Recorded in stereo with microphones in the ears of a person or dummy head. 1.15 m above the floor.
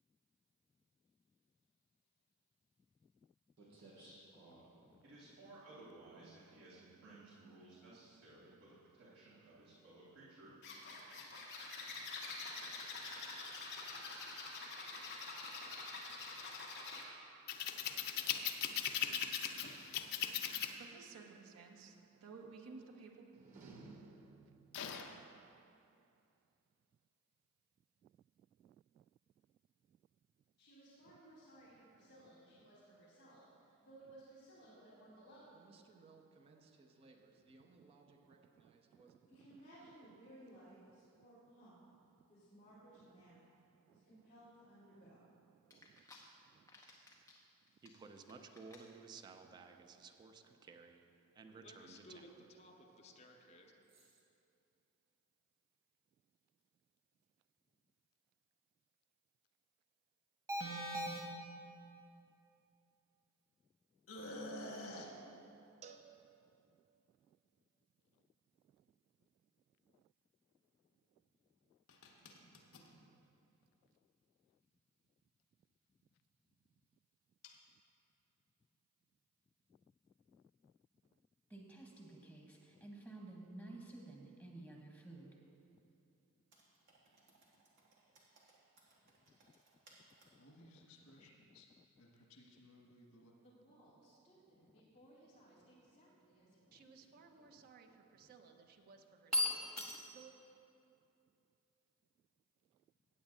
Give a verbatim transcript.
Footsteps are. It is far otherwise if he has infringed the rules necessary for the protection of his fellow creature. But this circumstance, though it weakens the papal... She was far more sorry for Priscilla than she was for herself, though it was Priscilla who had won the love. When Mister Rel commenced his labors, the only logic recognized was... We can imagine the weary life this poor Plum, this Margaret man, is compelled to undergo. He put as much gold into his saddlebag as his horse could carry, and returned to town. At the top of the staircase. They tested the cakes and found them nicer than any other food. All these expressions, and particularly the... The wall stood before his eyes exactly as he... She was far more sorry for Priscilla than she was for herself.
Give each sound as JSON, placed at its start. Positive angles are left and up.
{"t": 3.6, "sound": "footsteps", "side_deg": -55, "distance_m": 2.5}
{"t": 5.0, "sound": "a man speaking", "side_deg": -85, "distance_m": 2.5}
{"t": 10.6, "sound": "a zipper", "side_deg": 65, "distance_m": 1.3}
{"t": 17.5, "sound": "scissors", "side_deg": 55, "distance_m": 0.6}
{"t": 20.8, "sound": "a woman speaking", "side_deg": -75, "distance_m": 1.3}
{"t": 23.3, "sound": "a door slam", "side_deg": -45, "distance_m": 1.7}
{"t": 24.7, "sound": "a gunshot", "side_deg": 65, "distance_m": 0.6}
{"t": 30.6, "sound": "a woman speaking", "side_deg": 65, "distance_m": 1.7}
{"t": 35.5, "sound": "a man speaking", "side_deg": -30, "distance_m": 0.8}
{"t": 39.2, "sound": "a woman speaking", "side_deg": 35, "distance_m": 3.5}
{"t": 45.7, "sound": "crushing", "side_deg": 20, "distance_m": 0.9}
{"t": 47.8, "sound": "a man speaking", "side_deg": -25, "distance_m": 0.5}
{"t": 51.6, "sound": "a man speaking", "side_deg": 30, "distance_m": 0.7}
{"t": 53.8, "sound": "a dropped coin", "side_deg": -60, "distance_m": 2.5}
{"t": 60.5, "sound": "an alarm", "side_deg": -15, "distance_m": 1.4}
{"t": 64.1, "sound": "a scream", "side_deg": 65, "distance_m": 1.3}
{"t": 65.8, "sound": "a cowbell", "side_deg": -35, "distance_m": 0.6}
{"t": 71.9, "sound": "a zipper", "side_deg": 75, "distance_m": 1.1}
{"t": 77.4, "sound": "sawing", "side_deg": 75, "distance_m": 1.1}
{"t": 81.5, "sound": "a woman speaking", "side_deg": 0, "distance_m": 0.9}
{"t": 86.5, "sound": "typing on a keyboard", "side_deg": -55, "distance_m": 1.4}
{"t": 90.4, "sound": "a man speaking", "side_deg": 80, "distance_m": 1.6}
{"t": 93.4, "sound": "a woman speaking", "side_deg": 35, "distance_m": 2.0}
{"t": 96.7, "sound": "a woman speaking", "side_deg": -55, "distance_m": 0.9}
{"t": 99.3, "sound": "breaking glass", "side_deg": 5, "distance_m": 0.9}